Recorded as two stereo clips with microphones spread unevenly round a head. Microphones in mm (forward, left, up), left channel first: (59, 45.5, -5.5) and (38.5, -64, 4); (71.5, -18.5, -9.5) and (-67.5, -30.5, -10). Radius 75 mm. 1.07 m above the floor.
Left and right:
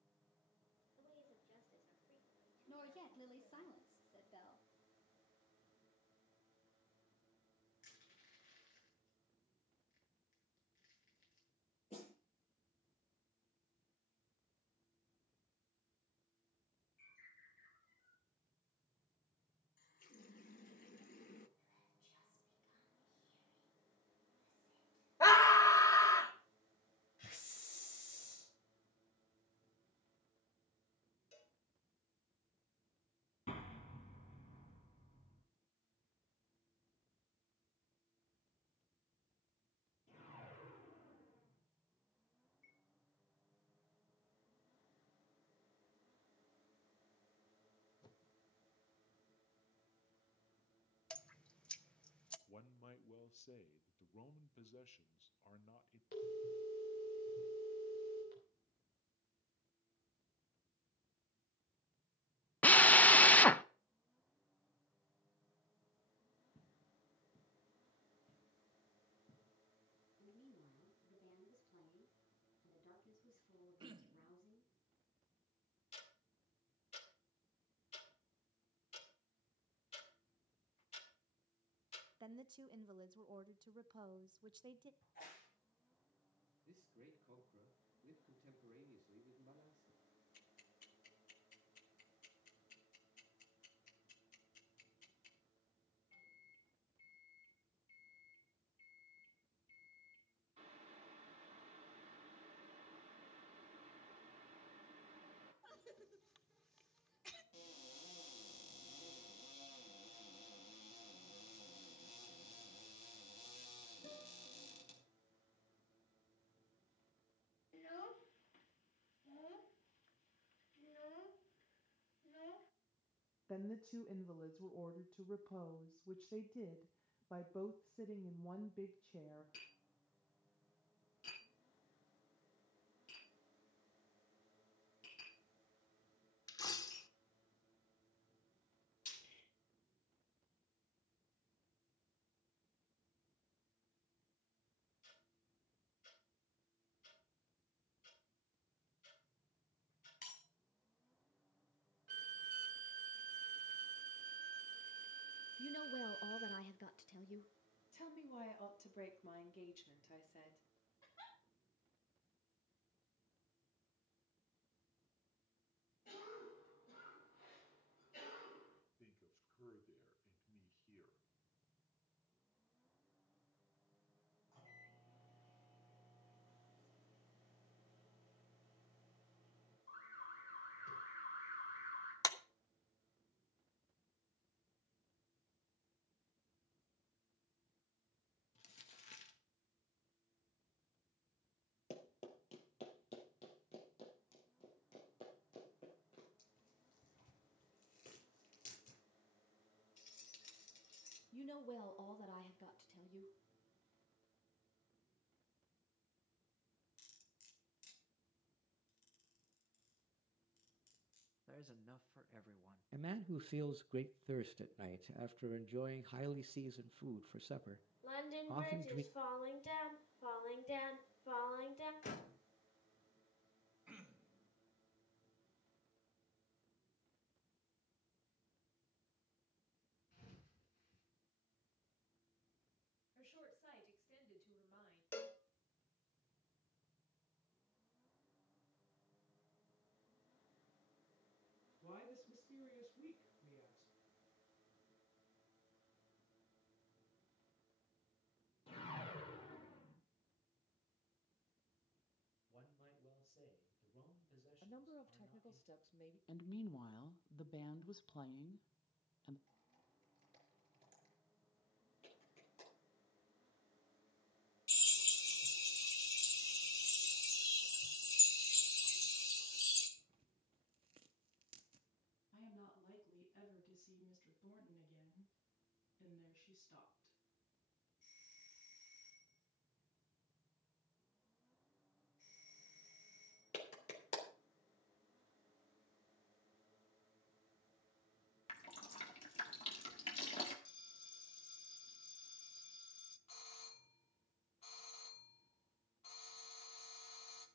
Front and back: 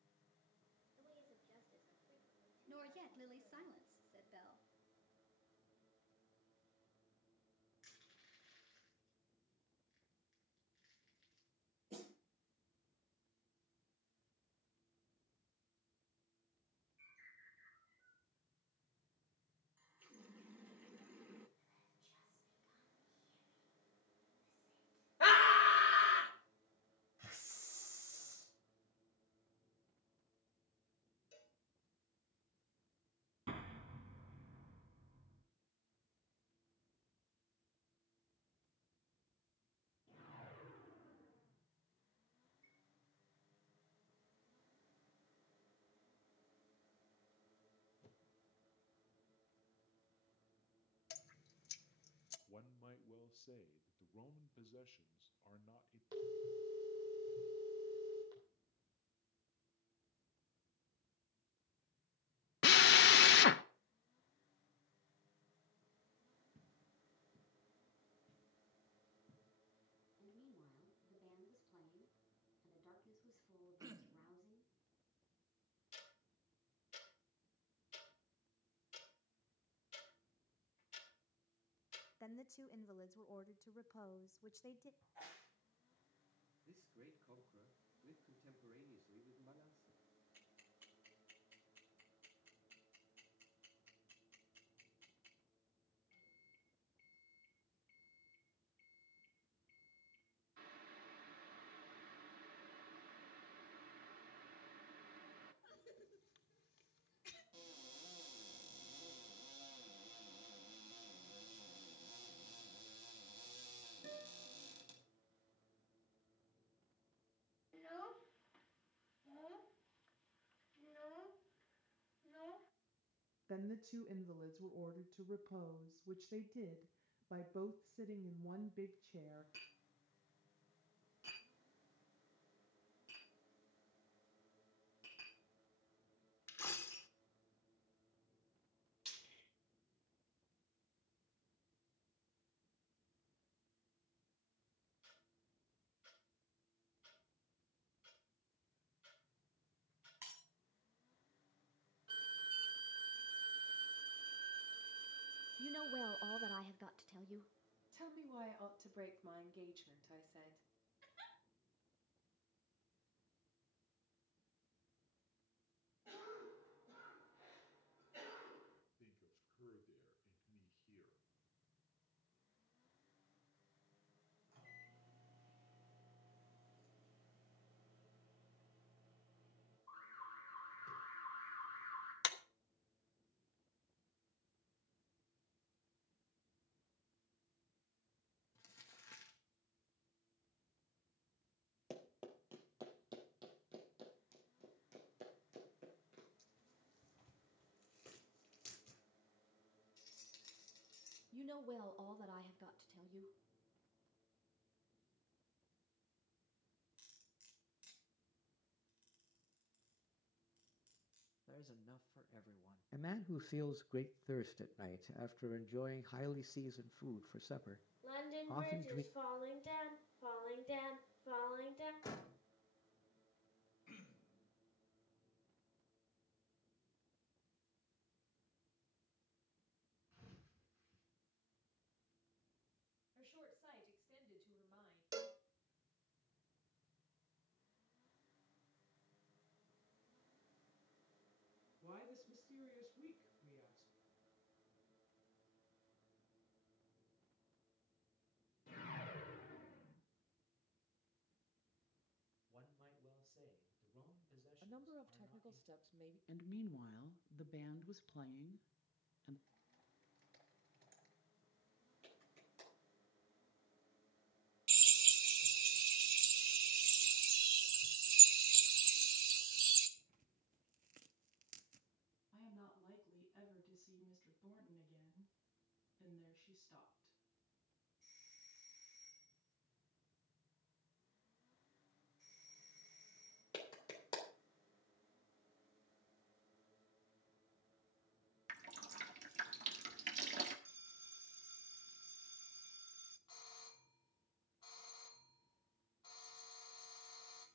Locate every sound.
1.0 s a woman speaking: 135° left, 3.5 m; by 3.7 s 105° left, 6 m
2.7 s a woman speaking: 140° left, 2 m
7.8 s crushing: 95° left, 7.5 m
11.9 s a snare drum: 135° left, 7.5 m
17.0 s a bird: 105° left, 7.5 m
19.8 s a running tap: 105° left, 0.8 m
21.6 s whispering: 100° left, 3.5 m
25.2 s a scream: 20° left, 1.9 m
27.2 s a hiss: 110° left, 3 m
31.3 s a cowbell: 60° left, 3.5 m
33.5 s an explosion: 130° left, 3 m
40.1 s a whoosh: 65° left, 4.5 m
42.6 s a chime: 120° left, 4 m
48.0 s a whoosh: 45° left, 1.1 m
51.1 s dripping: straight ahead, 0.8 m
52.5 s a man speaking: 60° left, 1.0 m
56.1 s a phone ringing: 120° left, 3 m
62.6 s a drill: 5° left, 0.5 m
66.5 s footsteps: 140° left, 5 m; by 69.5 s 125° left, 6 m
70.2 s a woman speaking: 95° left, 7 m
73.8 s throat clearing: 120° right, 0.6 m
75.9 s ticking: 55° left, 2.5 m
82.2 s a woman speaking: 60° right, 0.8 m
85.0 s a crack: 105° left, 6 m
86.7 s a man speaking: 140° right, 1.9 m
90.3 s ticking: 105° left, 1.4 m
96.1 s a microwave: 35° left, 3.5 m
100.6 s boiling: 155° right, 1.5 m
105.6 s a cough: 5° right, 1.9 m
107.5 s a cupboard door: 125° left, 2.5 m
114.0 s a guitar: 145° left, 4.5 m
117.7 s a child speaking: 90° left, 0.8 m
123.5 s a woman speaking: 160° left, 1.1 m
129.5 s tapping: 110° left, 9.5 m
136.5 s a dropped coin: 60° left, 0.7 m
139.1 s frying: 95° left, 10 m
145.0 s ticking: 100° left, 9.5 m
150.2 s breaking glass: 110° left, 4.5 m
152.1 s a violin: 120° right, 0.6 m
155.6 s a woman speaking: 100° left, 1.0 m
157.9 s a woman speaking: 120° left, 2.5 m
161.0 s a giggle: 150° left, 3.5 m
166.1 s a cough: 110° left, 7.5 m
169.0 s a man speaking: 10° left, 2.5 m
174.5 s a microwave: 150° left, 6 m
179.9 s an alarm: 80° left, 6 m
182.2 s a clap: 20° left, 0.9 m
188.6 s crumpling: 80° left, 1.6 m
191.9 s running footsteps: 90° left, 1.7 m; by 196.3 s 140° left, 5.5 m
196.4 s tearing paper: 90° left, 8 m
200.0 s keys jangling: 70° left, 2.5 m
201.3 s a woman speaking: 125° left, 2 m
207.0 s cutlery clinking: 105° left, 3 m
211.5 s a man speaking: 20° right, 0.8 m
212.9 s a man speaking: 60° right, 0.6 m
218.0 s singing: 60° left, 2.5 m
222.0 s a door slam: 75° left, 1.3 m
223.9 s throat clearing: 20° right, 1.9 m
230.1 s a thud: 105° left, 5 m
233.2 s a woman speaking: 125° left, 7 m
235.1 s a cowbell: 145° left, 0.6 m
241.8 s a woman speaking: 130° left, 8.5 m
248.7 s a whoosh: 45° left, 1.8 m
252.5 s a man speaking: 130° left, 5 m
254.6 s a woman speaking: 130° left, 1.1 m
256.3 s a woman speaking: 35° left, 0.9 m
259.5 s typing on a keyboard: 155° right, 4.5 m
262.0 s a clap: 135° left, 9 m
264.7 s a drill: 150° left, 1.0 m
270.0 s tearing paper: 150° right, 0.8 m
272.3 s a woman speaking: 100° left, 8 m
278.0 s a doorbell: 95° left, 6.5 m
283.5 s a clap: 70° left, 3 m
288.5 s dripping: 140° left, 1.6 m
290.6 s a bell: 115° left, 0.6 m
293.3 s a doorbell: 65° left, 1.9 m